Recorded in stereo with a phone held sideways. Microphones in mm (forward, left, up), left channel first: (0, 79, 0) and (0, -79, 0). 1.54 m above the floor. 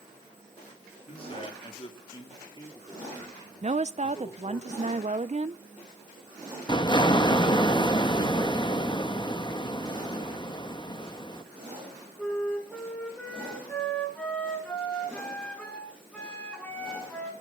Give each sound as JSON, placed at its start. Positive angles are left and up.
{"t": 1.1, "sound": "a man speaking", "side_deg": 35, "distance_m": 3.0}
{"t": 3.6, "sound": "a woman speaking", "side_deg": -45, "distance_m": 0.7}
{"t": 6.7, "sound": "an explosion", "side_deg": 30, "distance_m": 1.5}
{"t": 12.2, "sound": "a flute", "side_deg": 5, "distance_m": 5.5}